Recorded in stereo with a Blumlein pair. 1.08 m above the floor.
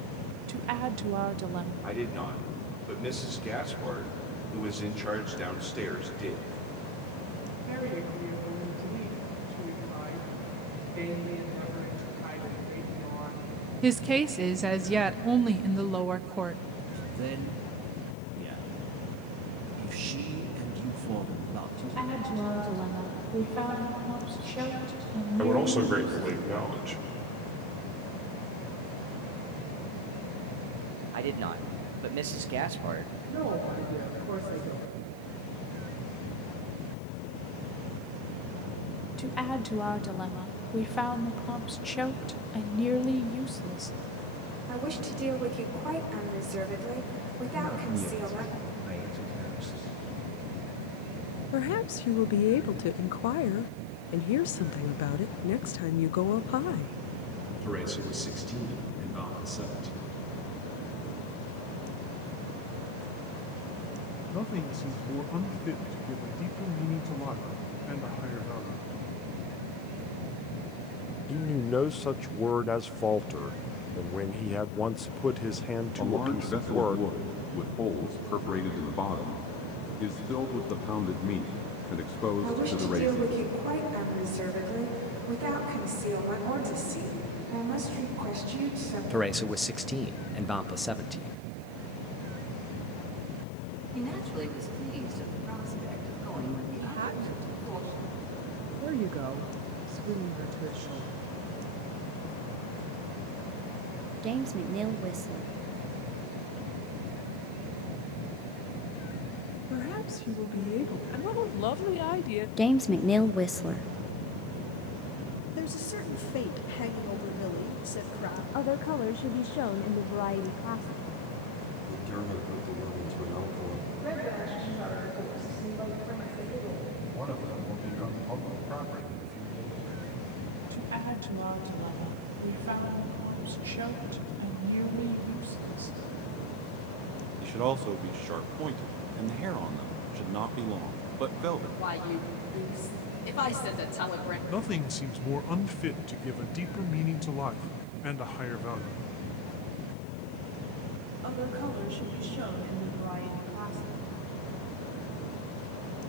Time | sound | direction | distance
0.5 | a woman speaking | 45° right | 0.5 m
1.8 | a man speaking | 5° right | 3.5 m
7.7 | a woman speaking | 50° right | 8 m
13.8 | a woman speaking | 15° right | 1.0 m
16.9 | a man speaking | 45° right | 1.5 m
21.8 | a woman speaking | 30° right | 5.5 m
25.4 | a man speaking | 15° right | 4.5 m
31.1 | a man speaking | 55° right | 1.0 m
33.3 | a woman speaking | 55° right | 2.5 m
39.2 | a woman speaking | 10° left | 1.3 m
44.7 | a woman speaking | 30° right | 3.5 m
47.5 | a man speaking | 15° right | 2 m
51.5 | a woman speaking | 55° left | 0.5 m
57.6 | a man speaking | straight ahead | 8 m
64.3 | a man speaking | 15° left | 1.4 m
71.3 | a man speaking | 15° left | 0.5 m
76.0 | a man speaking | 25° left | 1.5 m
82.4 | a woman speaking | 50° right | 9 m
89.1 | a man speaking | 5° left | 0.9 m
93.9 | a woman speaking | 10° right | 8.5 m
96.8 | a woman speaking | 65° right | 1.2 m
98.8 | a woman speaking | 40° right | 0.9 m
104.2 | a woman speaking | 30° right | 1.2 m
109.7 | a woman speaking | 40° left | 2.5 m
111.1 | a woman speaking | 50° left | 0.6 m
112.6 | a woman speaking | 10° left | 0.9 m
115.6 | a woman speaking | 55° left | 1.8 m
118.5 | a woman speaking | 50° left | 0.6 m
121.9 | a man speaking | 40° left | 3 m
124.0 | a woman speaking | 25° right | 6.5 m
127.1 | a man speaking | 5° right | 8.5 m
130.7 | a woman speaking | 70° right | 2 m
137.4 | a man speaking | 40° right | 1.1 m
141.8 | a woman speaking | 55° left | 2.5 m
144.5 | a man speaking | 25° left | 0.9 m
151.2 | a woman speaking | 50° right | 5.5 m